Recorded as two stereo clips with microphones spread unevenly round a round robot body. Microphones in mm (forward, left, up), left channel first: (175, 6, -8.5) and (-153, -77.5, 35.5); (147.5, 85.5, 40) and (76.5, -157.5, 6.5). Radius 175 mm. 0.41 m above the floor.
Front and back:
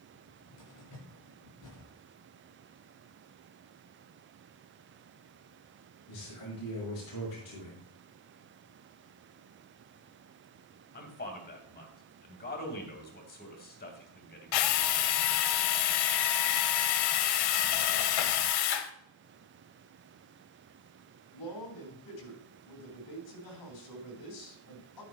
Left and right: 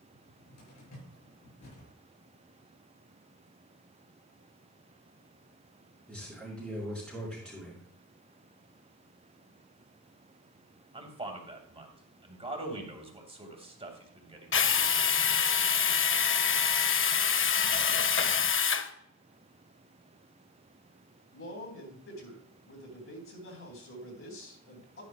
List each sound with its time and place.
0.1 s a cupboard door: 60° left, 6.5 m
6.1 s a man speaking: 15° right, 5 m
10.9 s a man speaking: 45° right, 3 m
14.5 s a drill: 25° left, 0.8 m
21.3 s a man speaking: 35° left, 3.5 m